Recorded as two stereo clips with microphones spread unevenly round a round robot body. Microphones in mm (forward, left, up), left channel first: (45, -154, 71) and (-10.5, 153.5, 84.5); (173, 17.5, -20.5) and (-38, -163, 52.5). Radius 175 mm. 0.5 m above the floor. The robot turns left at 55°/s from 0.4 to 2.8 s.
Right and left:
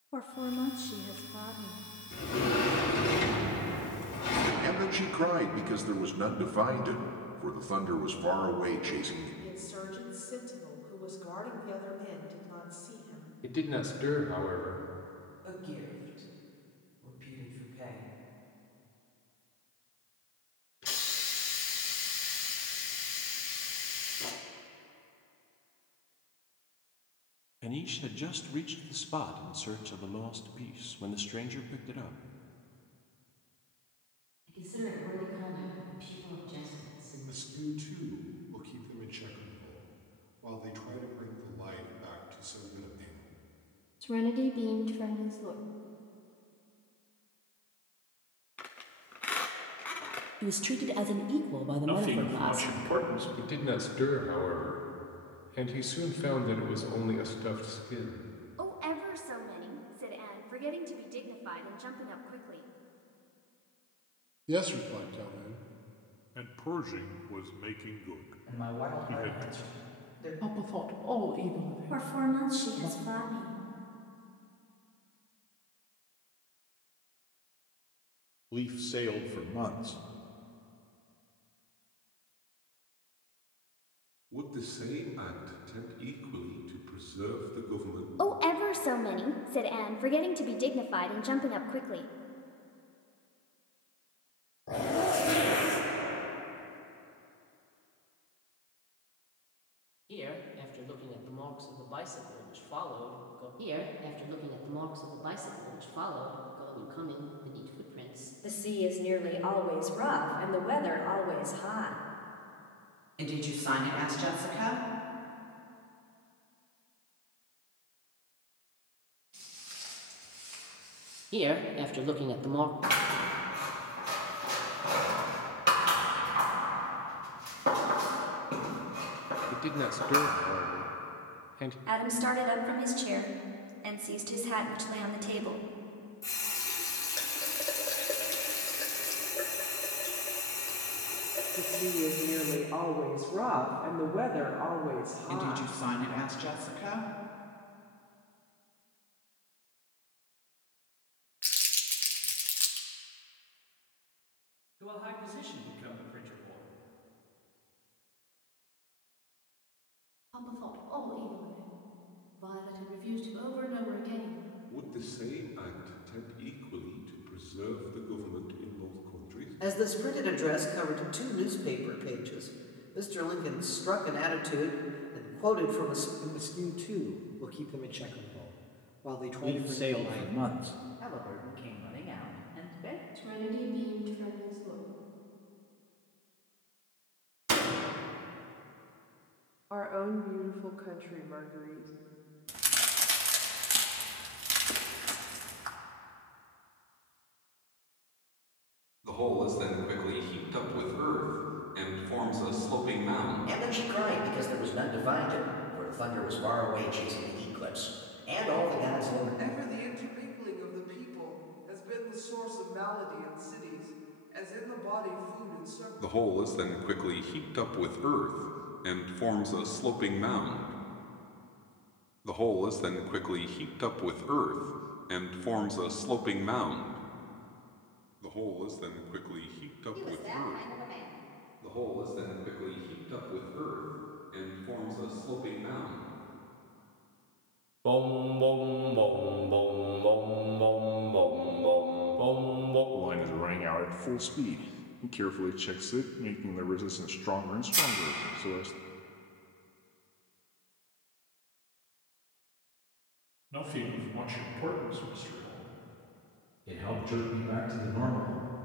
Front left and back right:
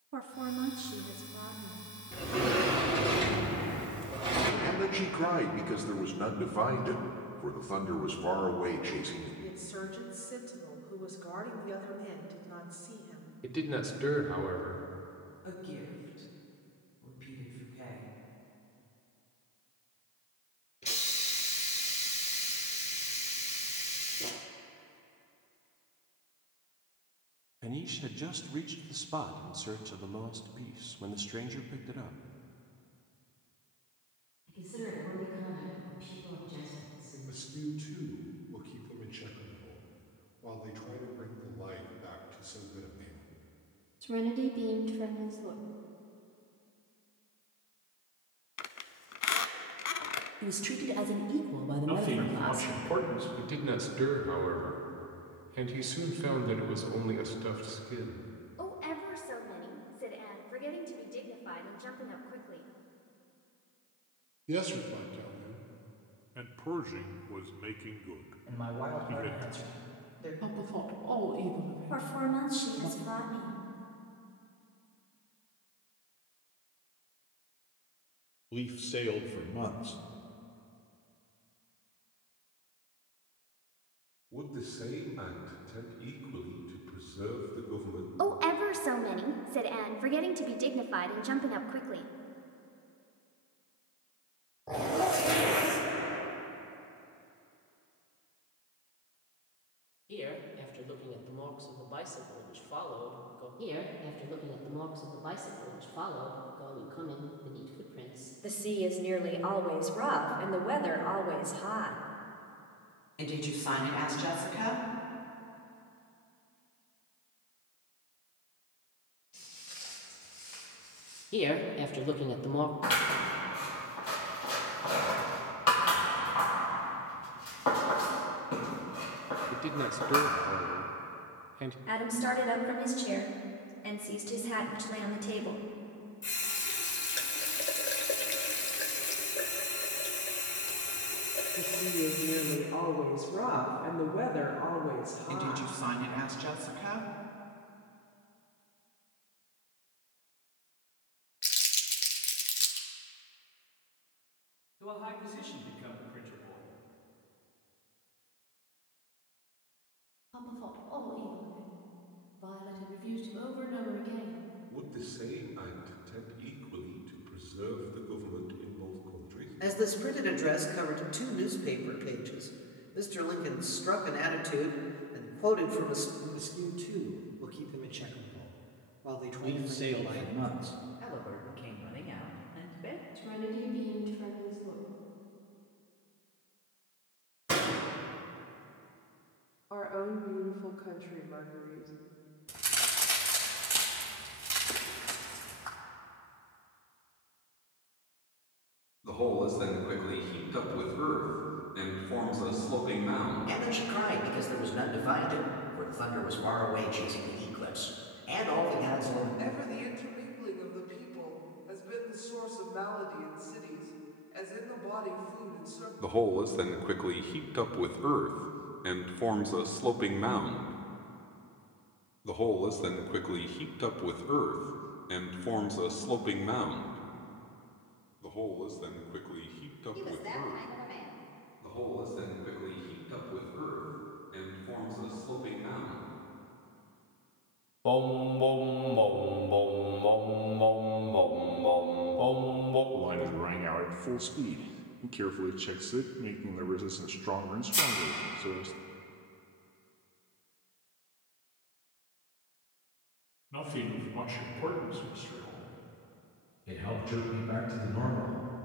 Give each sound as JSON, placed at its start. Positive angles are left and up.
{"t": 0.1, "sound": "a woman speaking", "azimuth_deg": -130, "distance_m": 0.7}
{"t": 2.1, "sound": "a sliding door", "azimuth_deg": -20, "distance_m": 2.5}
{"t": 4.6, "sound": "a man speaking", "azimuth_deg": 100, "distance_m": 1.0}
{"t": 9.4, "sound": "a woman speaking", "azimuth_deg": -10, "distance_m": 4.0}
{"t": 13.4, "sound": "a man speaking", "azimuth_deg": -35, "distance_m": 2.0}
{"t": 15.4, "sound": "a woman speaking", "azimuth_deg": 35, "distance_m": 2.5}
{"t": 20.8, "sound": "a hiss", "azimuth_deg": -30, "distance_m": 1.4}
{"t": 27.6, "sound": "a man speaking", "azimuth_deg": -45, "distance_m": 0.8}
{"t": 34.5, "sound": "a woman speaking", "azimuth_deg": 95, "distance_m": 3.5}
{"t": 37.1, "sound": "a man speaking", "azimuth_deg": 110, "distance_m": 1.9}
{"t": 44.0, "sound": "a woman speaking", "azimuth_deg": -75, "distance_m": 1.2}
{"t": 48.6, "sound": "a squeak", "azimuth_deg": 5, "distance_m": 0.6}
{"t": 50.4, "sound": "a woman speaking", "azimuth_deg": 160, "distance_m": 0.8}
{"t": 51.9, "sound": "a man speaking", "azimuth_deg": 130, "distance_m": 1.4}
{"t": 53.4, "sound": "a man speaking", "azimuth_deg": -130, "distance_m": 1.7}
{"t": 58.6, "sound": "a woman speaking", "azimuth_deg": 80, "distance_m": 1.1}
{"t": 64.5, "sound": "a man speaking", "azimuth_deg": 155, "distance_m": 0.8}
{"t": 66.3, "sound": "a man speaking", "azimuth_deg": -30, "distance_m": 0.7}
{"t": 68.5, "sound": "a man speaking", "azimuth_deg": -30, "distance_m": 3.0}
{"t": 70.4, "sound": "a woman speaking", "azimuth_deg": -160, "distance_m": 1.1}
{"t": 71.9, "sound": "a woman speaking", "azimuth_deg": 45, "distance_m": 2.0}
{"t": 78.5, "sound": "a man speaking", "azimuth_deg": -5, "distance_m": 1.0}
{"t": 84.3, "sound": "a man speaking", "azimuth_deg": 110, "distance_m": 1.7}
{"t": 88.2, "sound": "a woman speaking", "azimuth_deg": -135, "distance_m": 0.7}
{"t": 94.7, "sound": "a zipper", "azimuth_deg": -45, "distance_m": 3.0}
{"t": 100.1, "sound": "a woman speaking", "azimuth_deg": -10, "distance_m": 2.0}
{"t": 103.6, "sound": "a woman speaking", "azimuth_deg": 115, "distance_m": 1.1}
{"t": 108.4, "sound": "a woman speaking", "azimuth_deg": -40, "distance_m": 2.5}
{"t": 113.2, "sound": "a woman speaking", "azimuth_deg": 55, "distance_m": 3.5}
{"t": 119.3, "sound": "footsteps", "azimuth_deg": 70, "distance_m": 4.0}
{"t": 121.3, "sound": "a woman speaking", "azimuth_deg": 35, "distance_m": 0.9}
{"t": 122.8, "sound": "scissors", "azimuth_deg": 40, "distance_m": 4.5}
{"t": 129.5, "sound": "a man speaking", "azimuth_deg": -75, "distance_m": 0.7}
{"t": 131.9, "sound": "a woman speaking", "azimuth_deg": 90, "distance_m": 1.3}
{"t": 136.2, "sound": "a running tap", "azimuth_deg": 0, "distance_m": 1.1}
{"t": 141.6, "sound": "a woman speaking", "azimuth_deg": 15, "distance_m": 1.2}
{"t": 145.3, "sound": "a woman speaking", "azimuth_deg": -130, "distance_m": 1.8}
{"t": 151.4, "sound": "crumpling", "azimuth_deg": 5, "distance_m": 1.3}
{"t": 154.8, "sound": "a man speaking", "azimuth_deg": 50, "distance_m": 3.5}
{"t": 160.3, "sound": "a woman speaking", "azimuth_deg": 90, "distance_m": 3.0}
{"t": 164.7, "sound": "a man speaking", "azimuth_deg": -105, "distance_m": 2.0}
{"t": 169.6, "sound": "a man speaking", "azimuth_deg": -10, "distance_m": 2.0}
{"t": 176.2, "sound": "a man speaking", "azimuth_deg": -160, "distance_m": 1.2}
{"t": 179.4, "sound": "a man speaking", "azimuth_deg": 180, "distance_m": 1.0}
{"t": 181.0, "sound": "a man speaking", "azimuth_deg": -10, "distance_m": 1.3}
{"t": 183.2, "sound": "a woman speaking", "azimuth_deg": 65, "distance_m": 2.5}
{"t": 187.5, "sound": "a door slam", "azimuth_deg": 130, "distance_m": 1.3}
{"t": 189.7, "sound": "a woman speaking", "azimuth_deg": 20, "distance_m": 1.1}
{"t": 192.5, "sound": "a crack", "azimuth_deg": 125, "distance_m": 1.4}
{"t": 199.0, "sound": "a man speaking", "azimuth_deg": 90, "distance_m": 3.5}
{"t": 203.5, "sound": "a man speaking", "azimuth_deg": 30, "distance_m": 2.5}
{"t": 209.4, "sound": "a woman speaking", "azimuth_deg": 55, "distance_m": 2.5}
{"t": 216.0, "sound": "a man speaking", "azimuth_deg": -40, "distance_m": 1.0}
{"t": 222.2, "sound": "a man speaking", "azimuth_deg": 5, "distance_m": 0.9}
{"t": 228.2, "sound": "a man speaking", "azimuth_deg": 70, "distance_m": 0.9}
{"t": 229.9, "sound": "a woman speaking", "azimuth_deg": 30, "distance_m": 3.5}
{"t": 231.6, "sound": "a man speaking", "azimuth_deg": 50, "distance_m": 2.0}
{"t": 237.8, "sound": "singing", "azimuth_deg": 55, "distance_m": 0.7}
{"t": 242.9, "sound": "a man speaking", "azimuth_deg": -60, "distance_m": 0.7}
{"t": 247.7, "sound": "a thud", "azimuth_deg": 75, "distance_m": 4.5}
{"t": 253.5, "sound": "a man speaking", "azimuth_deg": 50, "distance_m": 3.5}
{"t": 256.7, "sound": "a man speaking", "azimuth_deg": 25, "distance_m": 3.5}